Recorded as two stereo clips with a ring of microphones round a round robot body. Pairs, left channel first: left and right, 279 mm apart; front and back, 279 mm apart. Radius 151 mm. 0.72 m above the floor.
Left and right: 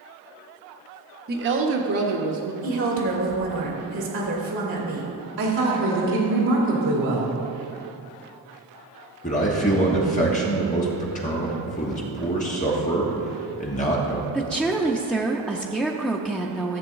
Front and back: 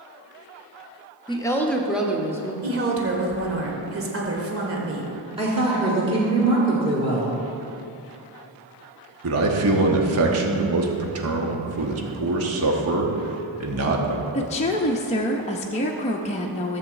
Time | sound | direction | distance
1.3 | a woman speaking | 60° right | 1.0 m
2.6 | a woman speaking | 140° right | 2.5 m
5.4 | a woman speaking | 110° right | 1.9 m
9.2 | a man speaking | 150° left | 1.2 m
14.3 | a woman speaking | 10° left | 0.6 m